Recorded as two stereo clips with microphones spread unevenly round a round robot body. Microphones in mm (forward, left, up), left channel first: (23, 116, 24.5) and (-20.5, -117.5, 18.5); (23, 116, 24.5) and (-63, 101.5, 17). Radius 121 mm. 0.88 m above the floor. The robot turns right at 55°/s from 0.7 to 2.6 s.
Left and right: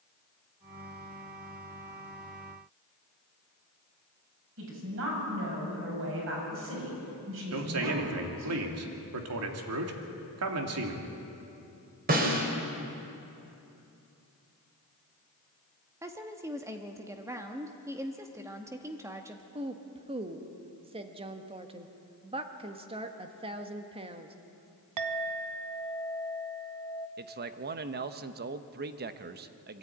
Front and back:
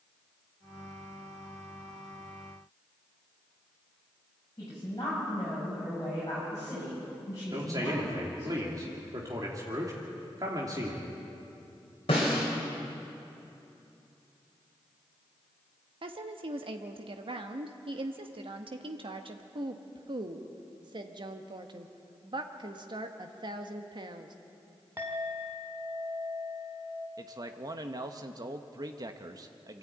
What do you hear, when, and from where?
4.6 s a woman speaking: 65° right, 6 m
7.5 s a man speaking: 110° right, 2.5 m
12.1 s a snare drum: 45° right, 3 m
16.0 s a woman speaking: straight behind, 1.0 m
19.6 s a woman speaking: 165° right, 1.3 m
25.0 s a clink: 90° right, 1.2 m
27.2 s a man speaking: 140° right, 0.9 m